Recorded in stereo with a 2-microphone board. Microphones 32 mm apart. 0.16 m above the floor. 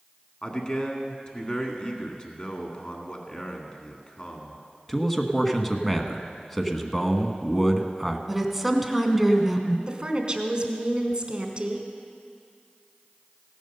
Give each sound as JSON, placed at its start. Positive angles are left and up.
{"t": 0.4, "sound": "a man speaking", "side_deg": 35, "distance_m": 1.7}
{"t": 4.9, "sound": "a man speaking", "side_deg": 10, "distance_m": 1.1}
{"t": 8.3, "sound": "a woman speaking", "side_deg": -5, "distance_m": 1.1}
{"t": 9.9, "sound": "a woman speaking", "side_deg": -30, "distance_m": 1.1}